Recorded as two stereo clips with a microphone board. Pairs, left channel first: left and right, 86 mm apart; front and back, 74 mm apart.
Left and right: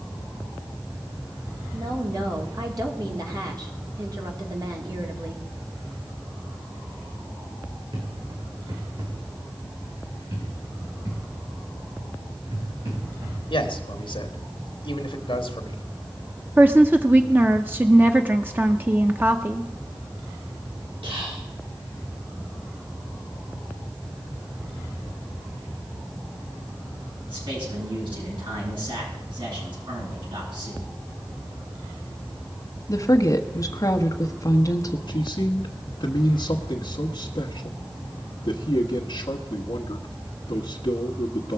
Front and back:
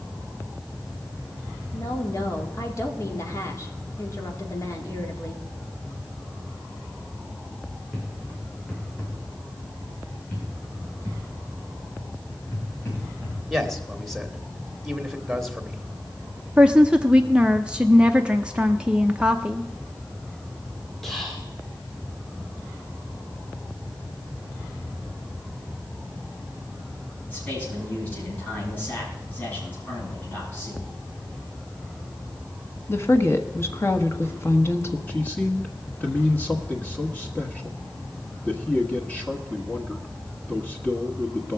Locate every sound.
1.7 s a woman speaking: 50° right, 2.5 m
7.9 s footsteps: 90° right, 3.5 m; by 13.4 s 65° right, 6 m
13.5 s a man speaking: 85° left, 1.3 m
16.6 s a woman speaking: 125° right, 0.6 m
21.0 s whispering: 90° right, 2.5 m
27.3 s a man speaking: 70° right, 7.5 m
32.9 s a woman speaking: 50° left, 1.1 m
35.1 s a man speaking: 65° left, 1.1 m